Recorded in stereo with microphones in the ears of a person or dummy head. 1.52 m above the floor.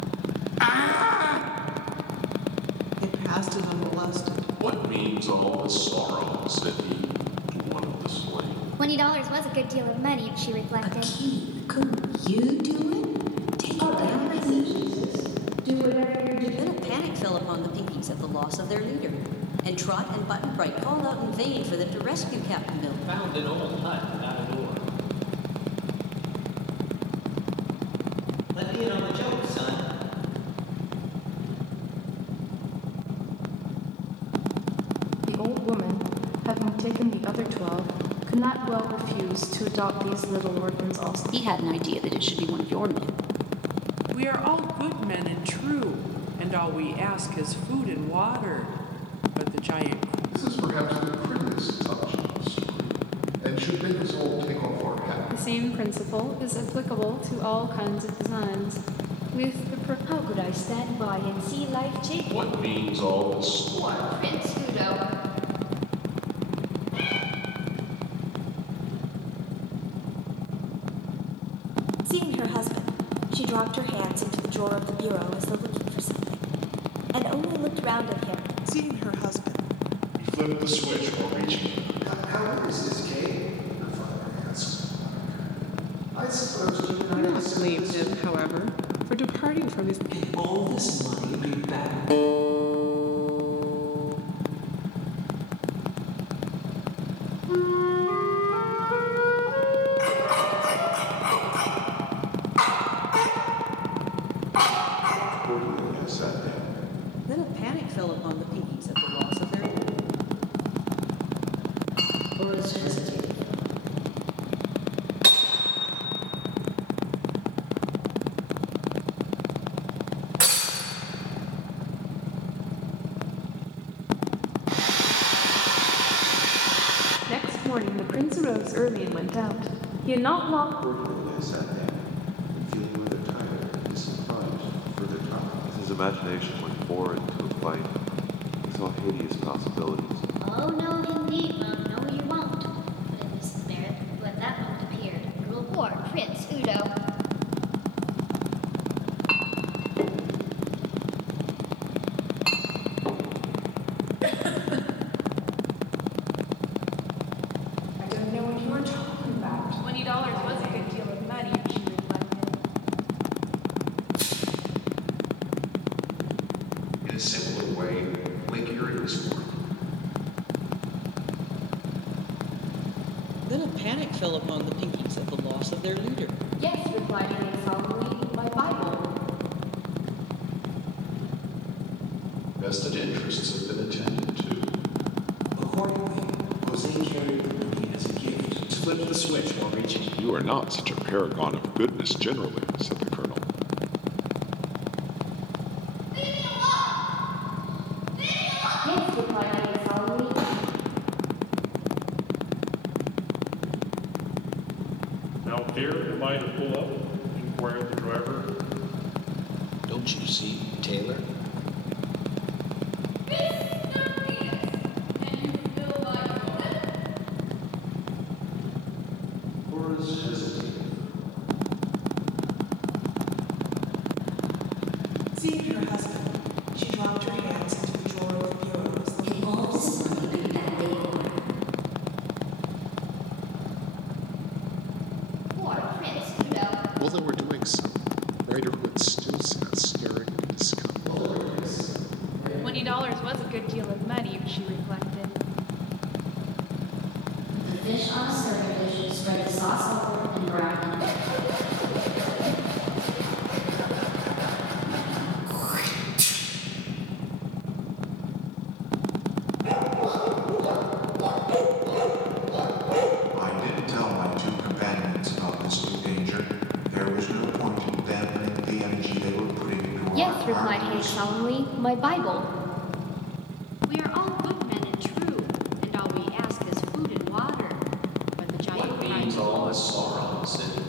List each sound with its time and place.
0.6 s a shout: 70° left (ahead or behind), 0.8 m
3.0 s a woman speaking: 80° right, 1.7 m
4.6 s a man speaking: 80° right, 2 m
8.8 s a woman speaking: 45° right (ahead or behind), 0.5 m
10.8 s a woman speaking: 80° left, 2.5 m
13.8 s a woman speaking: 55° right (ahead or behind), 2.5 m
16.6 s a woman speaking: 75° left (ahead or behind), 1.2 m
23.1 s a man speaking: 35° right (ahead or behind), 2.5 m
28.5 s a man speaking: 35° right (ahead or behind), 5.5 m
35.3 s a woman speaking: 15° right (ahead or behind), 1.4 m
41.3 s a woman speaking: 5° right (ahead or behind), 0.9 m
44.1 s a woman speaking: 45° right (ahead or behind), 0.5 m
50.3 s a man speaking: 30° right (ahead or behind), 5 m
55.3 s a woman speaking: 15° left (ahead or behind), 1.2 m
60.1 s a woman speaking: 20° left (ahead or behind), 1.0 m
62.3 s a man speaking: centre (ahead or behind), 5.5 m
63.7 s a woman speaking: 65° right (ahead or behind), 4.5 m
66.9 s a cat meowing: 10° left (ahead or behind), 2.5 m
72.0 s a woman speaking: 25° right (ahead or behind), 0.7 m
78.7 s a woman speaking: 85° left, 0.5 m
80.2 s a man speaking: 50° right (ahead or behind), 4 m
82.0 s a man speaking: 50° right (ahead or behind), 3 m
87.2 s a woman speaking: 55° left (ahead or behind), 0.6 m
90.1 s a woman speaking: 5° left (ahead or behind), 4 m
92.1 s a guitar: 45° left (ahead or behind), 1.0 m
97.5 s a flute: 25° left (ahead or behind), 1.3 m
100.0 s a dog barking: 60° left (ahead or behind), 3 m
105.4 s a man speaking: 45° right (ahead or behind), 2.5 m
107.3 s a woman speaking: 55° left (ahead or behind), 0.8 m
108.6 s a clink: 10° right (ahead or behind), 4.5 m
112.4 s a man speaking: 45° right (ahead or behind), 1.7 m
115.2 s hammering: 65° right (ahead or behind), 6.5 m
120.4 s breaking glass: 50° right (ahead or behind), 5 m
124.7 s a hair dryer: 65° right (ahead or behind), 0.6 m
127.3 s a woman speaking: 5° left (ahead or behind), 0.9 m
130.8 s a man speaking: 75° right (ahead or behind), 1.3 m
135.7 s a man speaking: 15° left (ahead or behind), 0.7 m
140.4 s a woman speaking: 55° right (ahead or behind), 2 m
145.7 s a woman speaking: 40° left (ahead or behind), 1.4 m
149.0 s a clink: 5° right (ahead or behind), 0.9 m
154.2 s a giggle: 40° right (ahead or behind), 1.0 m
158.0 s a woman speaking: 10° right (ahead or behind), 6.5 m
159.8 s a woman speaking: 15° left (ahead or behind), 2.5 m
164.2 s crushing: 20° right (ahead or behind), 4.5 m
167.0 s a man speaking: centre (ahead or behind), 6 m
173.5 s a woman speaking: 35° right (ahead or behind), 0.8 m
176.6 s a woman speaking: 30° left (ahead or behind), 3 m
182.6 s a man speaking: 10° right (ahead or behind), 6 m
185.6 s a man speaking: 45° right (ahead or behind), 6.5 m
188.7 s a man speaking: 70° left (ahead or behind), 2.5 m
190.2 s a man speaking: centre (ahead or behind), 0.6 m
196.1 s a shout: 45° right (ahead or behind), 4 m
198.8 s a woman speaking: 35° right (ahead or behind), 1.9 m
200.4 s a thud: 15° right (ahead or behind), 1.2 m
205.4 s a man speaking: 10° left (ahead or behind), 2.5 m
209.9 s a man speaking: 25° left (ahead or behind), 1.6 m
213.3 s a shout: 30° right (ahead or behind), 5 m
219.7 s a man speaking: centre (ahead or behind), 3 m
225.3 s a woman speaking: 55° right (ahead or behind), 5 m
229.2 s a woman speaking: 70° right (ahead or behind), 6 m
235.6 s a woman speaking: 45° right (ahead or behind), 4 m
237.0 s a man speaking: 60° right (ahead or behind), 0.5 m
241.0 s a man speaking: 75° right (ahead or behind), 5.5 m
242.6 s a woman speaking: 5° right (ahead or behind), 1.2 m
247.5 s a woman speaking: 60° right (ahead or behind), 5 m
251.0 s scissors: 45° right (ahead or behind), 4.5 m
255.5 s throat clearing: 65° right (ahead or behind), 2.5 m
259.6 s a dog barking: 60° right (ahead or behind), 4 m
263.3 s a man speaking: 65° right (ahead or behind), 4.5 m
270.1 s a woman speaking: 5° right (ahead or behind), 1.5 m
273.9 s a woman speaking: 70° left (ahead or behind), 1.7 m
278.7 s a man speaking: 55° right (ahead or behind), 5.5 m